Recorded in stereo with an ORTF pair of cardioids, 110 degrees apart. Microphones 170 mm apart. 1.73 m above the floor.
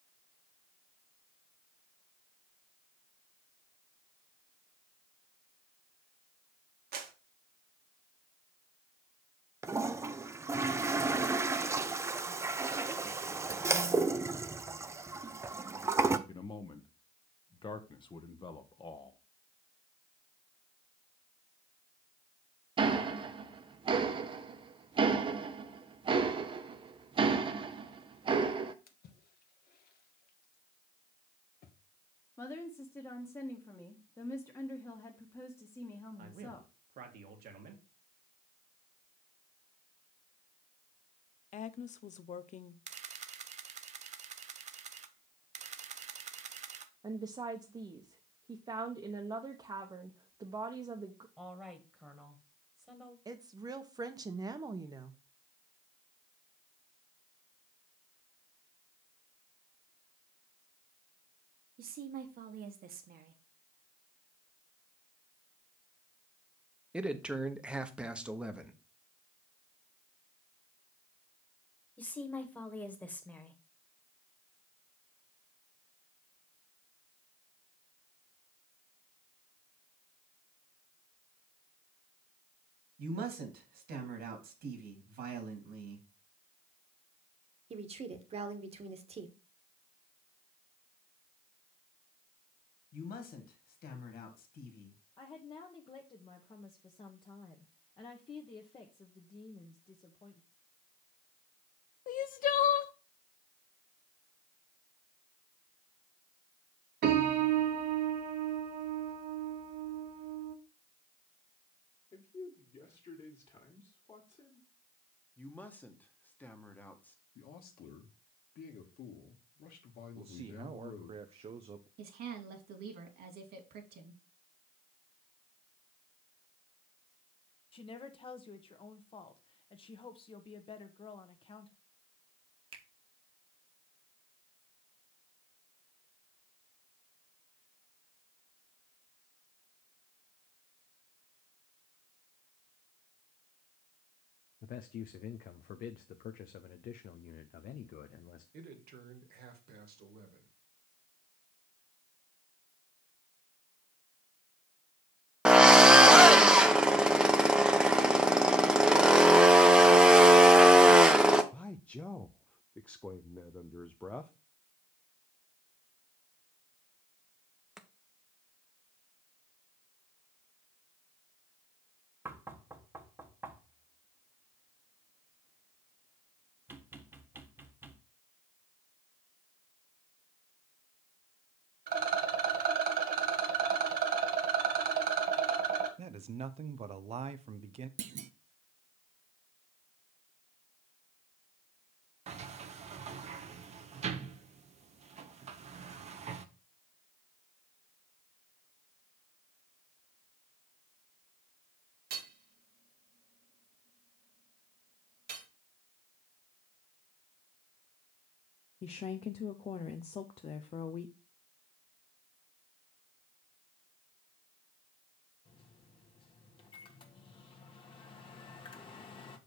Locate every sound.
6.9 s a clap: 65° right, 1.8 m
9.6 s a toilet flushing: 15° right, 0.7 m
16.3 s a man speaking: 30° left, 1.3 m
22.8 s ticking: 30° right, 0.9 m
28.9 s a splash: 60° left, 1.4 m
32.4 s a woman speaking: 15° left, 1.5 m
36.2 s a man speaking: 65° right, 1.7 m
41.5 s a woman speaking: 45° left, 0.8 m
42.9 s a camera shutter: 45° right, 0.9 m
47.0 s a woman speaking: 25° right, 1.2 m
51.4 s a woman speaking: 5° left, 1.8 m
53.2 s a woman speaking: 25° right, 1.1 m
61.8 s a woman speaking: 60° right, 1.6 m
66.9 s a man speaking: 5° right, 1.2 m
72.0 s a woman speaking: 10° left, 1.8 m
83.0 s a man speaking: 65° right, 2.5 m
87.7 s a woman speaking: 40° right, 1.6 m
92.9 s a man speaking: 60° left, 2 m
95.2 s a woman speaking: 30° left, 1.3 m
102.1 s crying: 55° left, 0.7 m
107.0 s a piano: 70° right, 2.5 m
112.1 s a man speaking: 30° left, 2 m
115.4 s a man speaking: 10° left, 1.5 m
117.3 s a man speaking: 65° left, 1.7 m
120.2 s a man speaking: 35° right, 0.8 m
122.0 s a woman speaking: 70° right, 2.5 m
127.7 s a woman speaking: 35° left, 1.4 m
132.7 s a finger snap: 35° right, 1.5 m
144.6 s a man speaking: 60° left, 0.7 m
148.5 s a man speaking: 65° right, 2 m
155.4 s a drill: 5° right, 1.1 m
161.5 s a man speaking: 10° left, 0.5 m
167.8 s chopping: straight ahead, 1.0 m
172.2 s knocking: 15° right, 1.3 m
181.9 s a rattle: 60° right, 2 m
186.0 s a man speaking: 40° right, 0.7 m
188.0 s a clunk: 45° right, 0.6 m
192.3 s a sliding door: 40° right, 1.0 m
202.1 s hammering: 70° right, 2 m
208.8 s a woman speaking: 40° left, 0.7 m
215.4 s a microwave: 30° left, 1.6 m